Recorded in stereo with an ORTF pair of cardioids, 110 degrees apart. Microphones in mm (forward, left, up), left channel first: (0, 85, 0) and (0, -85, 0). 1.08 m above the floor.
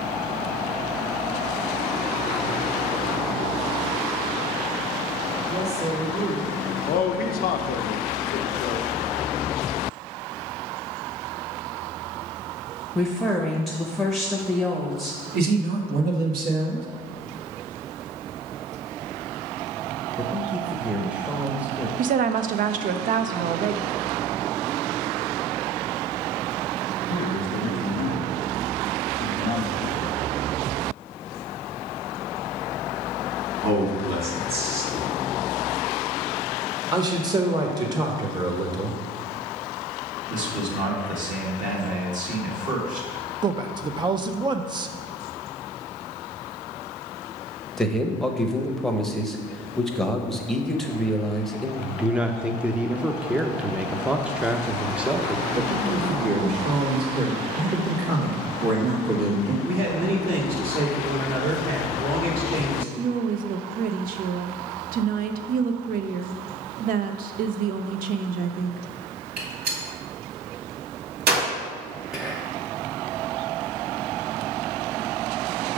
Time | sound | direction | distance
5.5 | a woman speaking | 40° right | 1.2 m
6.9 | a man speaking | 65° left | 0.6 m
12.9 | a woman speaking | straight ahead | 0.8 m
15.3 | a man speaking | 65° right | 1.2 m
20.2 | a man speaking | 10° right | 0.8 m
22.0 | a woman speaking | 55° right | 0.5 m
27.1 | a man speaking | 40° left | 0.8 m
33.6 | a man speaking | 35° right | 1.9 m
36.9 | a man speaking | 25° right | 1.0 m
40.3 | a man speaking | 50° right | 1.5 m
43.4 | a man speaking | 25° right | 0.5 m
47.8 | a man speaking | straight ahead | 0.8 m
51.8 | a man speaking | 5° right | 0.6 m
55.5 | a man speaking | 70° right | 1.7 m
59.6 | a man speaking | 55° right | 1.9 m
63.0 | a woman speaking | 60° right | 0.6 m
69.4 | a gunshot | 70° right | 2 m
72.1 | whispering | straight ahead | 0.5 m